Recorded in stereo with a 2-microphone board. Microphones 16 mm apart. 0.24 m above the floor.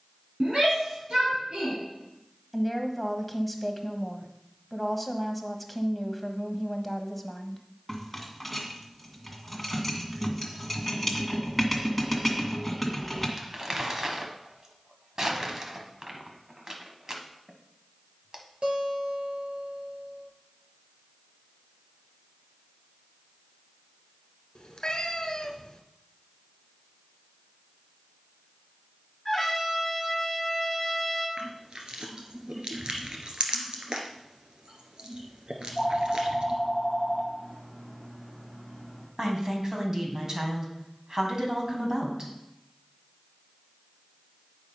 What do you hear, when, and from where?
0.4 s a shout: 60° right (ahead or behind), 3 m
2.5 s a woman speaking: centre (ahead or behind), 1.1 m
7.9 s a rattle: 5° left (ahead or behind), 1.8 m
13.4 s crumpling: 35° right (ahead or behind), 1.3 m
18.6 s a guitar: 75° right (ahead or behind), 2.0 m
24.6 s a cat meowing: 50° left (ahead or behind), 1.2 m
29.2 s a trumpet: 15° left (ahead or behind), 3 m
31.4 s crushing: 60° right (ahead or behind), 1.5 m
35.6 s a phone ringing: 10° right (ahead or behind), 3 m
39.2 s a woman speaking: 40° right (ahead or behind), 2 m